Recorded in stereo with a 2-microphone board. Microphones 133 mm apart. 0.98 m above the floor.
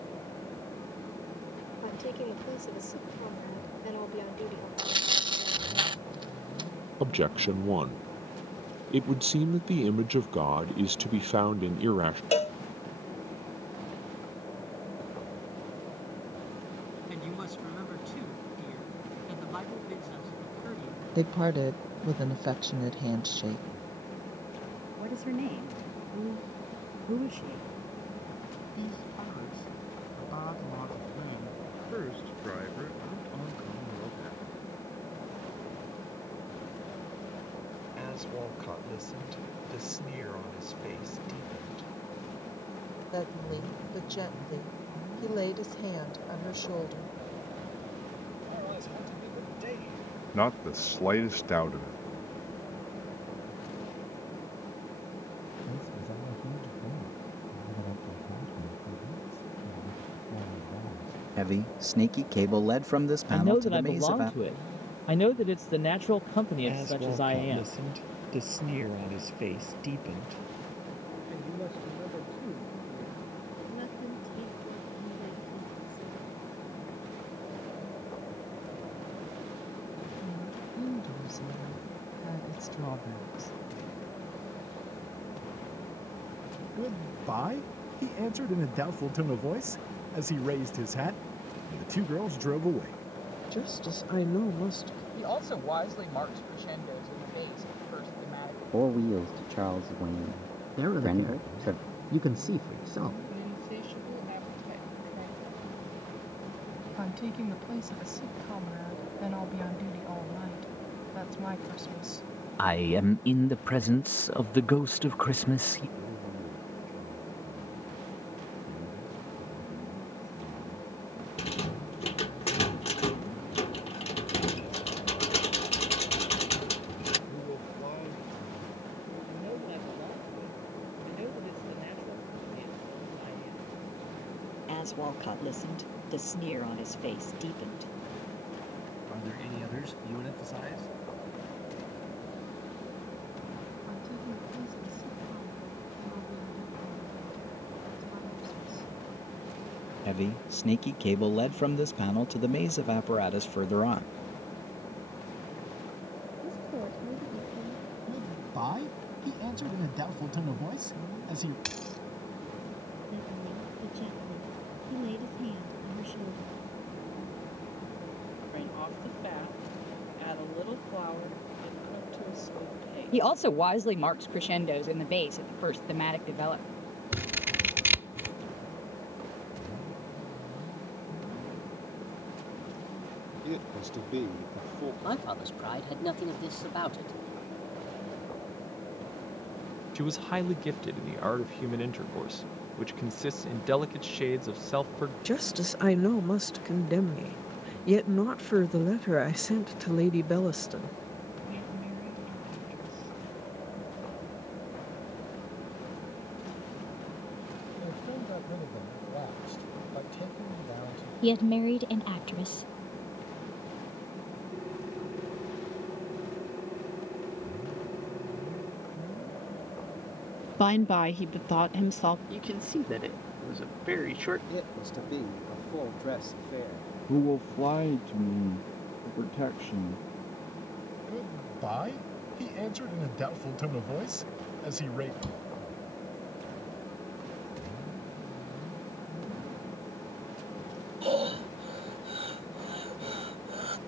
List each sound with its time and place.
1.8 s a woman speaking: 70° left (ahead or behind)
4.8 s tearing paper: 35° right (ahead or behind)
7.0 s a man speaking: 50° right (ahead or behind)
12.3 s a cowbell: 50° left (ahead or behind)
17.1 s a woman speaking: centre (ahead or behind)
21.1 s a woman speaking: 30° right (ahead or behind)
24.9 s a woman speaking: 75° right (ahead or behind)
28.8 s a man speaking: 40° left (ahead or behind)
31.9 s a man speaking: 10° left (ahead or behind)
38.0 s a woman speaking: 5° right (ahead or behind)
43.1 s a woman speaking: 30° left (ahead or behind)
48.5 s a man speaking: 75° right (ahead or behind)
50.3 s a man speaking: 20° left (ahead or behind)
55.7 s a man speaking: 50° left (ahead or behind)
61.4 s a man speaking: 25° right (ahead or behind)
63.3 s a man speaking: 55° left (ahead or behind)
66.7 s a woman speaking: 75° right (ahead or behind)
71.3 s a woman speaking: 10° right (ahead or behind)
73.7 s a woman speaking: 70° left (ahead or behind)
80.2 s a woman speaking: 25° left (ahead or behind)
86.8 s a man speaking: 20° right (ahead or behind)
93.5 s a woman speaking: 35° left (ahead or behind)
95.2 s a woman speaking: 30° left (ahead or behind)
98.7 s a man speaking: 30° right (ahead or behind)
100.8 s a man speaking: 30° right (ahead or behind)
103.3 s a woman speaking: 85° right
107.0 s a woman speaking: 5° right (ahead or behind)
112.6 s a man speaking: 15° left (ahead or behind)
116.0 s a man speaking: 85° right
121.4 s a rattle: 50° left (ahead or behind)
127.3 s a man speaking: 75° left (ahead or behind)
129.3 s a man speaking: 65° right (ahead or behind)
134.7 s a woman speaking: 55° left (ahead or behind)
139.1 s a man speaking: centre (ahead or behind)
143.9 s a woman speaking: 35° right (ahead or behind)
150.1 s a man speaking: 55° left (ahead or behind)
156.4 s a woman speaking: 30° right (ahead or behind)
158.1 s a man speaking: 35° right (ahead or behind)
161.7 s a dropped coin: 5° left (ahead or behind)
163.1 s a woman speaking: 60° right (ahead or behind)
168.5 s a woman speaking: 60° left (ahead or behind)
173.1 s a woman speaking: 50° left (ahead or behind)
177.1 s scissors: 15° right (ahead or behind)
183.4 s a man speaking: 55° right (ahead or behind)
185.0 s a man speaking: 40° left (ahead or behind)
189.9 s a man speaking: 5° right (ahead or behind)
195.2 s a woman speaking: centre (ahead or behind)
201.5 s a woman speaking: 80° right
207.8 s a man speaking: 50° left (ahead or behind)
211.2 s a woman speaking: 40° left (ahead or behind)
214.5 s a ringtone: 15° right (ahead or behind)
220.6 s a woman speaking: 60° left (ahead or behind)
222.3 s a man speaking: 10° right (ahead or behind)
224.5 s a man speaking: 35° left (ahead or behind)
227.1 s a man speaking: 50° left (ahead or behind)
231.1 s a man speaking: 5° right (ahead or behind)
235.2 s a cupboard door: 40° right (ahead or behind)
241.0 s breathing: 45° right (ahead or behind)